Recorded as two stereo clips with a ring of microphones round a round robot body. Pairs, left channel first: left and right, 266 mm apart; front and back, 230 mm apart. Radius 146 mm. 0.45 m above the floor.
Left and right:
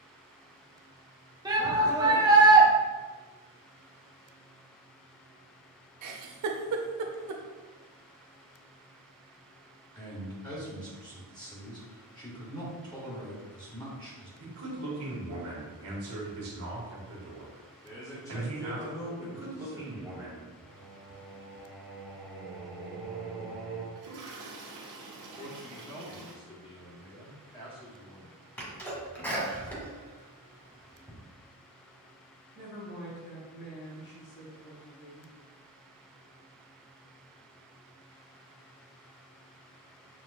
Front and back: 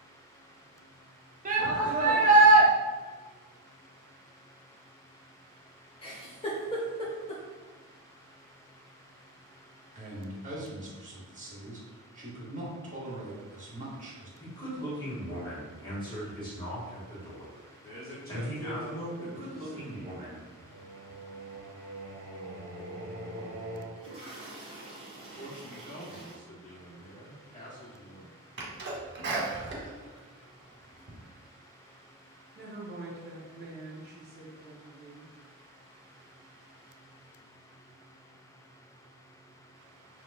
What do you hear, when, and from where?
1.4 s a shout: 155° right, 0.9 m
6.0 s a giggle: 70° right, 0.6 m
9.9 s a man speaking: 155° left, 1.5 m
14.4 s a man speaking: 70° right, 1.6 m
17.8 s a man speaking: 20° left, 1.3 m
19.2 s a man speaking: 155° right, 1.5 m
20.6 s singing: 130° right, 1.2 m
23.9 s a toilet flushing: 110° right, 1.2 m
25.4 s a man speaking: 30° left, 1.7 m
28.6 s a sneeze: 170° left, 1.5 m
32.5 s a woman speaking: 135° left, 1.7 m